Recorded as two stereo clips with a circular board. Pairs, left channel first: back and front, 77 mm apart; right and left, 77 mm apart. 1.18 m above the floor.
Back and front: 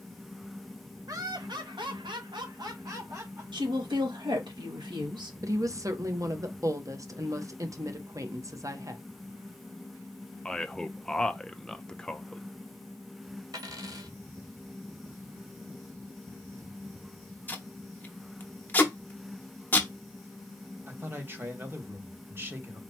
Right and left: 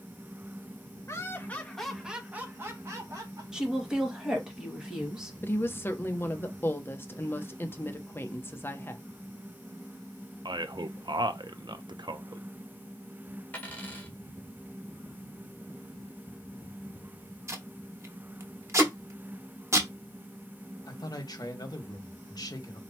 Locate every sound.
1.1 s laughter: 40° right, 1.4 m; by 3.4 s 50° left, 2 m
3.5 s a woman speaking: 10° left, 1.7 m
5.4 s a woman speaking: 35° right, 0.8 m
10.4 s a man speaking: 100° left, 0.5 m
13.5 s a dropped coin: 20° right, 1.8 m
17.5 s tape being pulled: 120° left, 0.9 m
20.9 s a man speaking: 60° right, 1.3 m